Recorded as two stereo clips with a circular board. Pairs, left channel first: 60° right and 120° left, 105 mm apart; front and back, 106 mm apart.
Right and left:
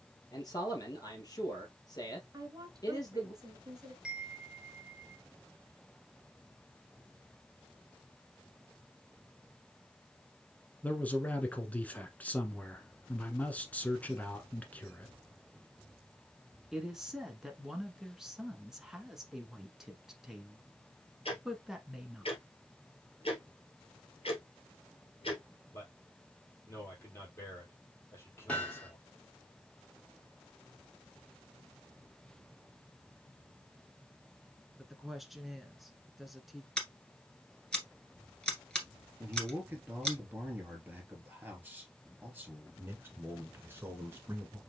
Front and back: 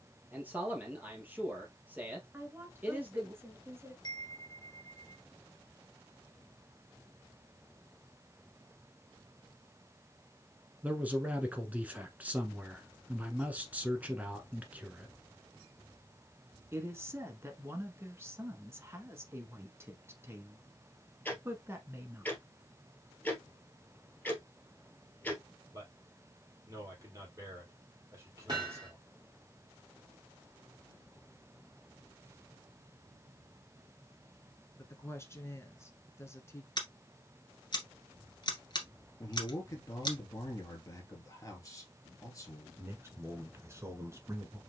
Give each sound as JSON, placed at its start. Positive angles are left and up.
{"t": 0.3, "sound": "a man speaking", "azimuth_deg": -110, "distance_m": 2.5}
{"t": 2.3, "sound": "a woman speaking", "azimuth_deg": 125, "distance_m": 1.7}
{"t": 4.0, "sound": "a chime", "azimuth_deg": 40, "distance_m": 0.8}
{"t": 10.8, "sound": "a man speaking", "azimuth_deg": -120, "distance_m": 1.1}
{"t": 16.7, "sound": "a woman speaking", "azimuth_deg": -160, "distance_m": 1.1}
{"t": 21.2, "sound": "ticking", "azimuth_deg": -70, "distance_m": 2.0}
{"t": 25.7, "sound": "a man speaking", "azimuth_deg": -120, "distance_m": 3.5}
{"t": 28.5, "sound": "hammering", "azimuth_deg": -135, "distance_m": 2.5}
{"t": 34.8, "sound": "a woman speaking", "azimuth_deg": 35, "distance_m": 1.3}
{"t": 36.8, "sound": "scissors", "azimuth_deg": 20, "distance_m": 1.7}
{"t": 39.2, "sound": "a man speaking", "azimuth_deg": 50, "distance_m": 2.0}
{"t": 42.8, "sound": "a man speaking", "azimuth_deg": 160, "distance_m": 1.8}